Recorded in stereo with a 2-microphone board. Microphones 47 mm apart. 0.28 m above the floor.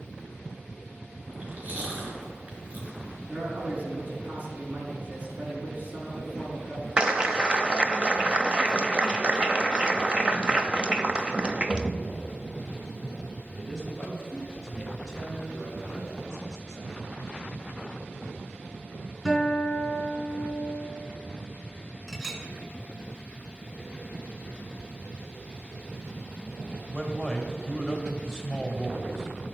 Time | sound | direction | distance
1.3 | chewing | 35° right (ahead or behind) | 3.5 m
3.3 | a man speaking | 40° right (ahead or behind) | 4 m
7.0 | a clap | 20° right (ahead or behind) | 0.7 m
13.5 | a man speaking | 10° right (ahead or behind) | 4.5 m
19.2 | a guitar | centre (ahead or behind) | 4 m
22.1 | a clink | centre (ahead or behind) | 1.7 m
26.9 | a man speaking | centre (ahead or behind) | 1.8 m